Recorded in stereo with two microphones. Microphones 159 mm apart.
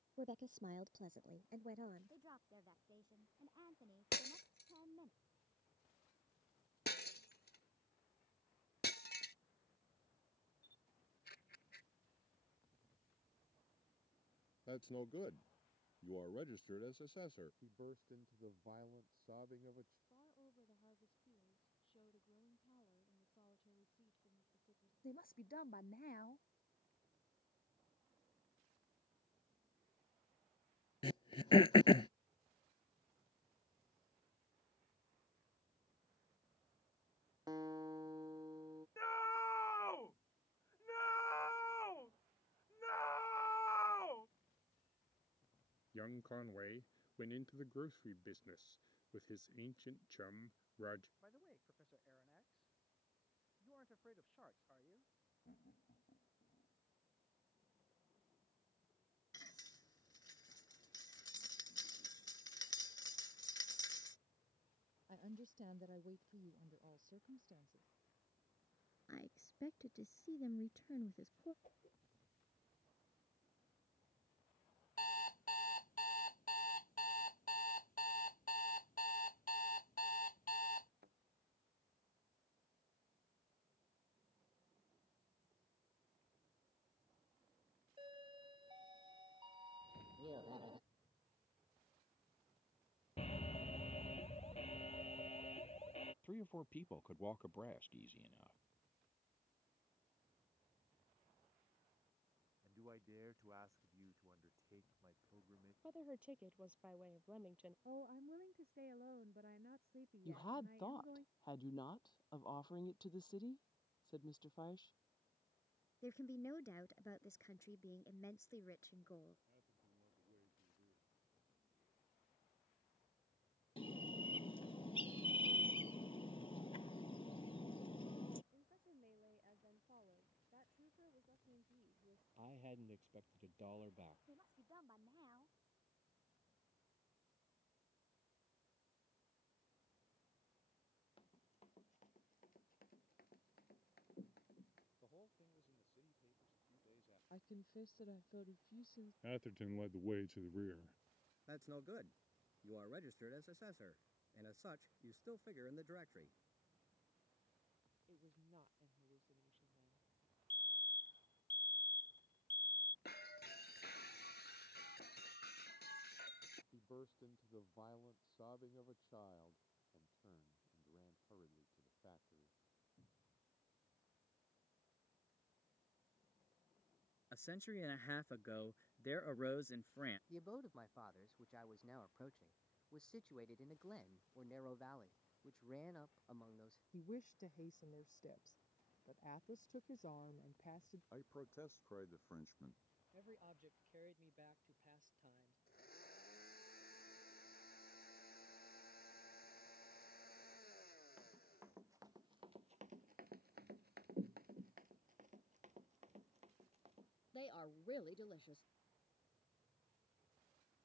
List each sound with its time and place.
0.2 s a woman speaking: 50° right (ahead or behind); by 2.2 s 60° right (ahead or behind)
2.1 s a woman speaking: 25° right (ahead or behind)
4.1 s breaking glass: 85° left
10.6 s a camera shutter: 80° left
14.7 s a man speaking: 30° left (ahead or behind)
17.6 s a man speaking: 65° right (ahead or behind)
20.1 s a woman speaking: 35° left (ahead or behind)
25.0 s a woman speaking: 65° left (ahead or behind)
31.0 s throat clearing: 35° left (ahead or behind)
37.5 s a guitar: 25° right (ahead or behind)
39.0 s a scream: 15° left (ahead or behind)
45.9 s a man speaking: 25° left (ahead or behind)
51.2 s a man speaking: centre (ahead or behind)
55.5 s laughter: 75° left (ahead or behind)
59.3 s cutlery clinking: 25° left (ahead or behind)
65.1 s a woman speaking: 55° right (ahead or behind)
69.1 s a woman speaking: 20° left (ahead or behind)
71.6 s a whoosh: 55° left (ahead or behind)
75.0 s an alarm clock: 60° left (ahead or behind)
81.0 s a thud: 85° right
88.0 s a doorbell: 30° right (ahead or behind)
89.8 s a whoosh: 75° left (ahead or behind)
93.2 s an alarm: 40° left (ahead or behind)
96.2 s a man speaking: 10° left (ahead or behind)
102.6 s a man speaking: 20° right (ahead or behind)
105.8 s a woman speaking: 10° right (ahead or behind)
107.8 s a woman speaking: 75° right (ahead or behind)
110.2 s a woman speaking: 25° left (ahead or behind)
116.0 s a woman speaking: 20° left (ahead or behind)
119.5 s a man speaking: 75° right (ahead or behind)
123.8 s a bird: 35° left (ahead or behind)
128.5 s a woman speaking: 60° right (ahead or behind)
132.4 s a man speaking: 50° right (ahead or behind)
134.3 s a woman speaking: 25° right (ahead or behind)
141.2 s running footsteps: 35° left (ahead or behind); by 144.9 s 85° left
145.0 s a man speaking: 40° left (ahead or behind)
147.3 s a woman speaking: 70° left (ahead or behind)
149.2 s a man speaking: 5° right (ahead or behind)
151.5 s a man speaking: 20° right (ahead or behind)
158.1 s a woman speaking: 40° right (ahead or behind)
160.5 s a fire alarm: 60° left (ahead or behind)
163.1 s breaking glass: 90° left
166.7 s a man speaking: 25° left (ahead or behind)
173.0 s a cupboard door: 50° left (ahead or behind)
177.3 s a man speaking: 15° left (ahead or behind)
180.3 s a man speaking: 5° left (ahead or behind)
186.9 s a woman speaking: 50° left (ahead or behind)
191.1 s a man speaking: 15° left (ahead or behind)
193.1 s a man speaking: 55° right (ahead or behind)
195.7 s a blender: 70° left (ahead or behind)
201.2 s running footsteps: 5° right (ahead or behind); by 207.1 s 40° right (ahead or behind)
207.3 s a woman speaking: 35° left (ahead or behind)